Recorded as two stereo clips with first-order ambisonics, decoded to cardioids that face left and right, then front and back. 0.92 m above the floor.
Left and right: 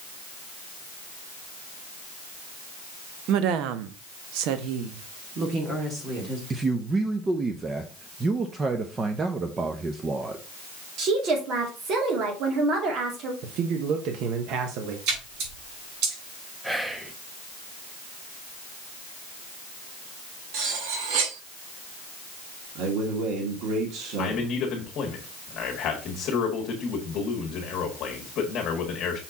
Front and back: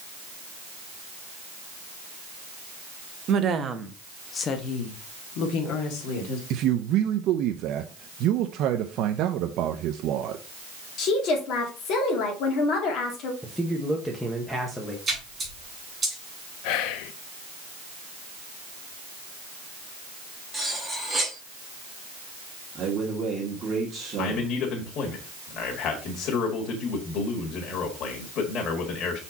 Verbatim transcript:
Madame, said he, looking earnestly at his... If you really believe that, you will try to find out about his laws. She just laughed silly-like when her mother asked her... The figure looked at him impassively. I went away in great sorrow. I am in need of employment, and I have had considerable to do with balloons and aeroplanes, but never with an airship.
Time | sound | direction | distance
3.3 | a woman speaking | 130° right | 0.9 m
6.5 | a man speaking | 160° right | 0.5 m
11.0 | a woman speaking | 40° right | 2 m
13.4 | a man speaking | 85° right | 0.9 m
15.1 | a splash | 105° right | 3.5 m
16.6 | whispering | 5° right | 0.8 m
20.5 | cutlery clinking | 95° right | 1.8 m
22.8 | a man speaking | 120° right | 1.7 m
24.2 | a man speaking | 45° left | 1.6 m